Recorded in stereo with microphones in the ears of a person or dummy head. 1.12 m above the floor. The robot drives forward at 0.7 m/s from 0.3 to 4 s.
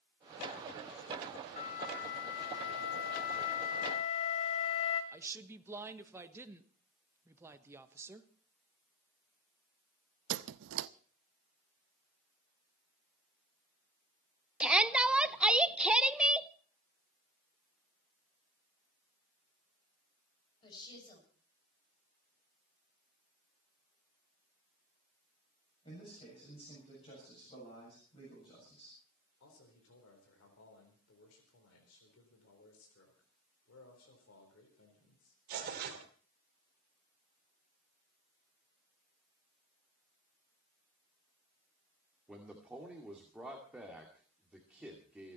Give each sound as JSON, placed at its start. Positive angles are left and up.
{"t": 1.6, "sound": "a flute", "side_deg": 45, "distance_m": 1.2}
{"t": 5.1, "sound": "a woman speaking", "side_deg": -15, "distance_m": 1.3}
{"t": 10.3, "sound": "a squeak", "side_deg": -65, "distance_m": 0.6}
{"t": 14.6, "sound": "a shout", "side_deg": -5, "distance_m": 0.8}
{"t": 20.6, "sound": "a woman speaking", "side_deg": 30, "distance_m": 6.5}
{"t": 25.9, "sound": "a man speaking", "side_deg": 30, "distance_m": 7.5}
{"t": 29.4, "sound": "a man speaking", "side_deg": 75, "distance_m": 4.0}
{"t": 35.5, "sound": "tearing paper", "side_deg": -55, "distance_m": 2.5}
{"t": 42.3, "sound": "a man speaking", "side_deg": -5, "distance_m": 2.5}